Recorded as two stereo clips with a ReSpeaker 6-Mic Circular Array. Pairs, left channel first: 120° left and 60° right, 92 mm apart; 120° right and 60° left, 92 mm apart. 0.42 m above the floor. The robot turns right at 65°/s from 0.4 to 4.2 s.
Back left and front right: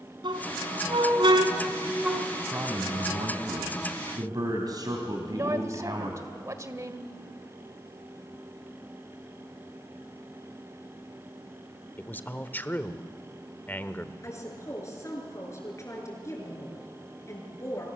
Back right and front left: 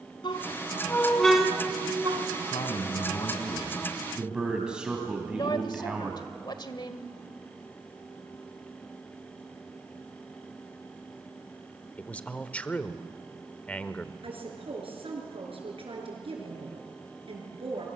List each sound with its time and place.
0.2 s a squeak: 90° right, 3.5 m; by 2.3 s 30° left, 3.5 m
2.5 s a man speaking: 130° right, 2.5 m; by 6.3 s 20° right, 2.5 m
5.3 s a woman speaking: 105° right, 1.7 m
12.0 s a man speaking: 175° left, 1.1 m
14.2 s a woman speaking: 65° left, 6.5 m